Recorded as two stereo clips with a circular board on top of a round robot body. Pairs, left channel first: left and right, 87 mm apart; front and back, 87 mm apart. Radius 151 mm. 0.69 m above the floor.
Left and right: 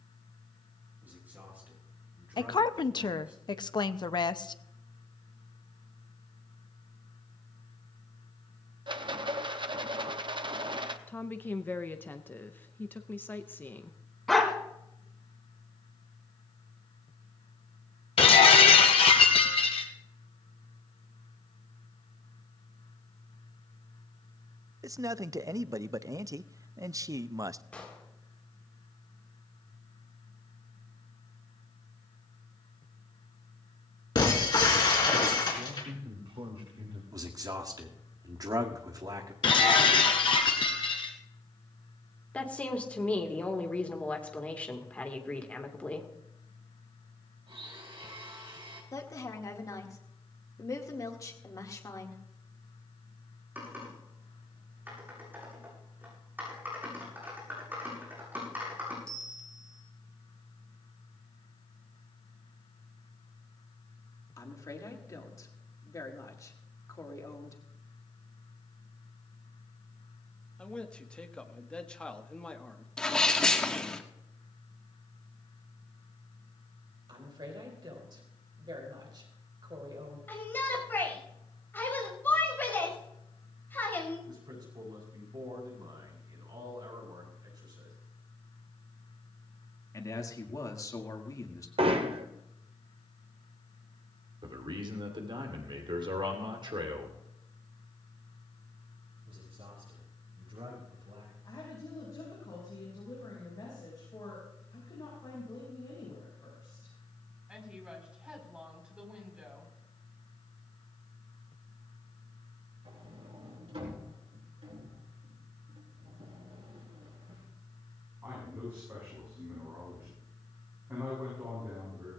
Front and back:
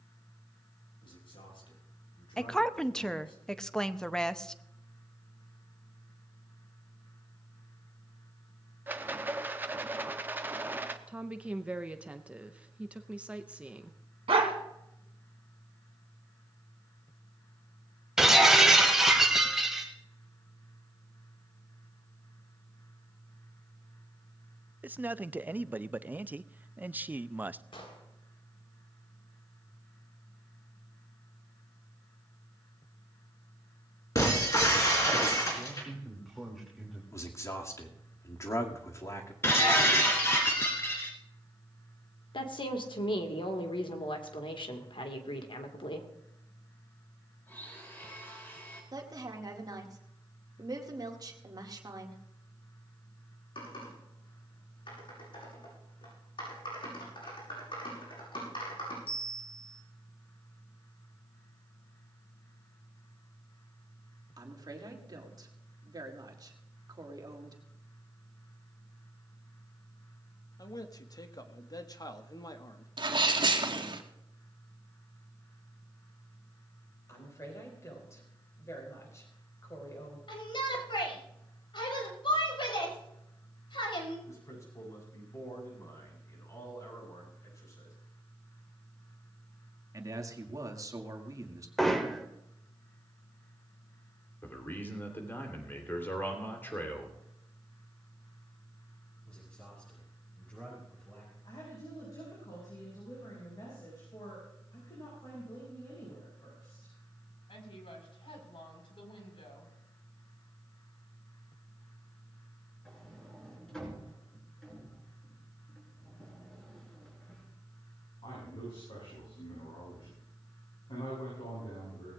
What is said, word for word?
"A carpenter!" exclaimed the rest. Tom became very attentive. He took me sightseeing. It's nothing to anybody but Auntie, and she must. And plunged into was exhausted and drugged with lack of. That seems to me the only reasonable explanation, Patty agreed amicably. Soak the herring overnight. Remove the milch and mash fine. I'm afraid I don't. Very much, Corey owned. I went to take up my dead child in my arms. I'm afraid I don't. Very much, Corey owned. I'm not afraid! I was born for this! I am... This principle must be borne in mind in all our work exercises. And as he was, so are we in this... For the reason that the diamond makers are on my trail. Was exhausted and drugged with lack. I had a deal of difficulty in delivering your message, for I could not find blinking anywhere at first. And he rushed headlong to the window. I am no specialist in mineralogy, and I went on down the river.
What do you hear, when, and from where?
1.0 s a man speaking: 20° right, 7.5 m; by 3.4 s 15° right, 5.5 m
2.4 s a woman speaking: 80° left, 0.8 m
8.9 s a rattle: 115° right, 0.9 m
11.1 s a woman speaking: 125° left, 1.0 m
14.3 s a dog barking: straight behind, 2.0 m
18.2 s breaking glass: 95° left, 1.5 m
24.8 s a man speaking: 120° right, 0.6 m
27.7 s an explosion: 15° left, 4 m
34.1 s breaking glass: 50° left, 4 m
35.6 s a man speaking: 90° right, 2.5 m
37.1 s a man speaking: 55° right, 2.5 m
39.4 s breaking glass: 60° left, 1.5 m
42.3 s a woman speaking: 15° left, 2 m
47.5 s a blender: 70° right, 4 m
48.9 s a woman speaking: 140° left, 2.5 m
53.5 s typing on a keyboard: 20° right, 7.5 m
59.1 s a bell: 5° left, 0.8 m
64.4 s a woman speaking: 140° left, 2.5 m
70.6 s a man speaking: 15° left, 1.5 m
73.0 s a sneeze: 170° left, 2 m
77.1 s a woman speaking: 55° right, 5 m
80.3 s a shout: 25° left, 5.5 m
84.3 s a man speaking: 55° right, 8 m
89.9 s a man speaking: 135° left, 2 m
91.8 s hammering: 90° right, 1.2 m
94.4 s a man speaking: 65° right, 3.5 m
99.2 s a man speaking: 75° right, 6.5 m
101.5 s a woman speaking: 45° left, 6.5 m
107.5 s a woman speaking: 10° right, 5 m
112.8 s a sliding door: 85° right, 4.5 m
118.2 s a man speaking: 25° right, 8.5 m